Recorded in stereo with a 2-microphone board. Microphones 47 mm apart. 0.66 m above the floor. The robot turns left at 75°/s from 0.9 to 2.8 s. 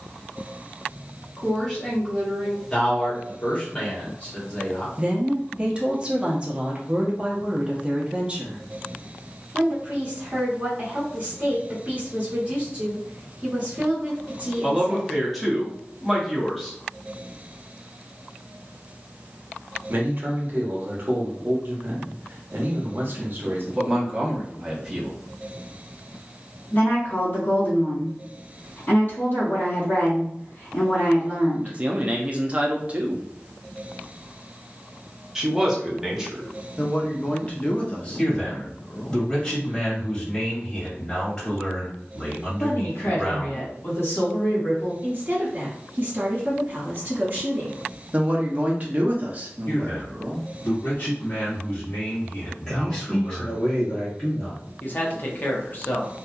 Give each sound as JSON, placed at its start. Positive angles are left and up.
{"t": 1.4, "sound": "a woman speaking", "azimuth_deg": 50, "distance_m": 0.9}
{"t": 2.7, "sound": "a man speaking", "side_deg": 25, "distance_m": 1.2}
{"t": 5.0, "sound": "a woman speaking", "side_deg": -25, "distance_m": 0.7}
{"t": 9.5, "sound": "a woman speaking", "side_deg": -30, "distance_m": 1.3}
{"t": 14.6, "sound": "a man speaking", "side_deg": 0, "distance_m": 0.9}
{"t": 19.9, "sound": "a man speaking", "side_deg": -50, "distance_m": 0.9}
{"t": 23.7, "sound": "a man speaking", "side_deg": -15, "distance_m": 0.9}
{"t": 26.7, "sound": "a woman speaking", "side_deg": 45, "distance_m": 1.2}
{"t": 31.6, "sound": "a man speaking", "side_deg": -30, "distance_m": 0.5}
{"t": 35.4, "sound": "a man speaking", "side_deg": -5, "distance_m": 0.9}
{"t": 36.8, "sound": "a man speaking", "side_deg": 25, "distance_m": 0.6}
{"t": 38.2, "sound": "a man speaking", "side_deg": 10, "distance_m": 1.7}
{"t": 42.6, "sound": "a woman speaking", "side_deg": 55, "distance_m": 1.4}
{"t": 45.0, "sound": "a woman speaking", "side_deg": -45, "distance_m": 1.3}
{"t": 48.1, "sound": "a man speaking", "side_deg": -35, "distance_m": 0.6}
{"t": 49.7, "sound": "a man speaking", "side_deg": 45, "distance_m": 1.3}
{"t": 52.7, "sound": "a man speaking", "side_deg": 5, "distance_m": 1.3}
{"t": 54.8, "sound": "a man speaking", "side_deg": 40, "distance_m": 0.8}